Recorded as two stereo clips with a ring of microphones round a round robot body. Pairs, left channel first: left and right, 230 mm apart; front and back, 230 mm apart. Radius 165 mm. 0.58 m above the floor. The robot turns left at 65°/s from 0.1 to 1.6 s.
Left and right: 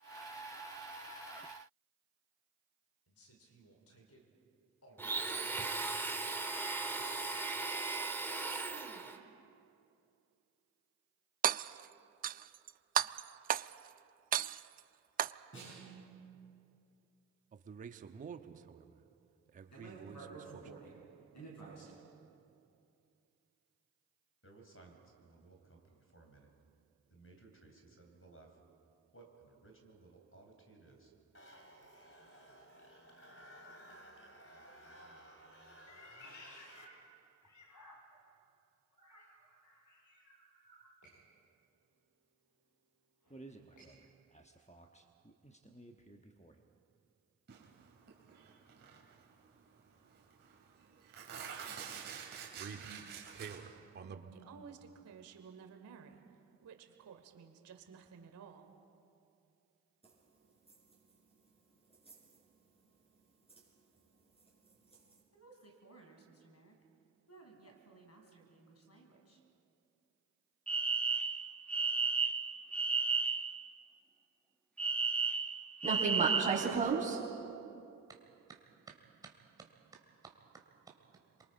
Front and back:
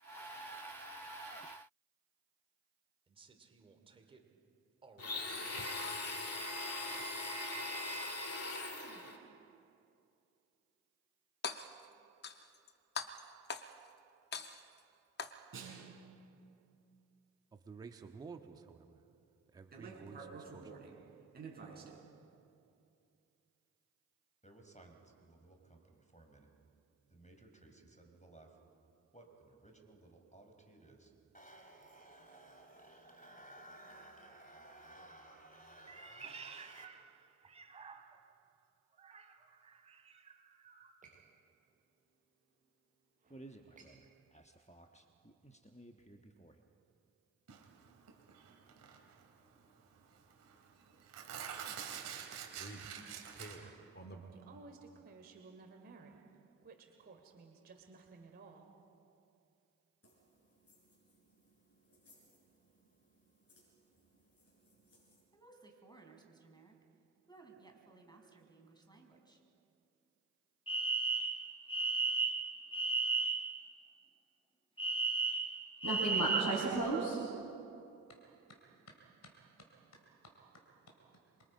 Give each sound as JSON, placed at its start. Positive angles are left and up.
{"t": 3.1, "sound": "a man speaking", "azimuth_deg": 115, "distance_m": 2.5}
{"t": 5.0, "sound": "a blender", "azimuth_deg": 10, "distance_m": 1.8}
{"t": 11.4, "sound": "hammering", "azimuth_deg": -40, "distance_m": 0.5}
{"t": 15.5, "sound": "a snare drum", "azimuth_deg": 145, "distance_m": 7.0}
{"t": 17.5, "sound": "a man speaking", "azimuth_deg": -115, "distance_m": 0.8}
{"t": 19.7, "sound": "a man speaking", "azimuth_deg": 130, "distance_m": 6.5}
{"t": 24.4, "sound": "a man speaking", "azimuth_deg": 60, "distance_m": 3.5}
{"t": 31.4, "sound": "a zipper", "azimuth_deg": 55, "distance_m": 2.5}
{"t": 35.9, "sound": "a cat meowing", "azimuth_deg": 115, "distance_m": 1.7}
{"t": 41.0, "sound": "a squeak", "azimuth_deg": 120, "distance_m": 6.5}
{"t": 43.3, "sound": "a man speaking", "azimuth_deg": 45, "distance_m": 1.0}
{"t": 47.5, "sound": "tearing paper", "azimuth_deg": -150, "distance_m": 2.5}
{"t": 52.6, "sound": "a man speaking", "azimuth_deg": -50, "distance_m": 1.7}
{"t": 54.3, "sound": "a woman speaking", "azimuth_deg": -120, "distance_m": 1.8}
{"t": 60.0, "sound": "keys jangling", "azimuth_deg": 25, "distance_m": 6.5}
{"t": 65.3, "sound": "a woman speaking", "azimuth_deg": 75, "distance_m": 4.0}
{"t": 70.7, "sound": "a fire alarm", "azimuth_deg": 15, "distance_m": 1.6}
{"t": 75.8, "sound": "a woman speaking", "azimuth_deg": -30, "distance_m": 4.0}
{"t": 78.1, "sound": "a clap", "azimuth_deg": -15, "distance_m": 2.5}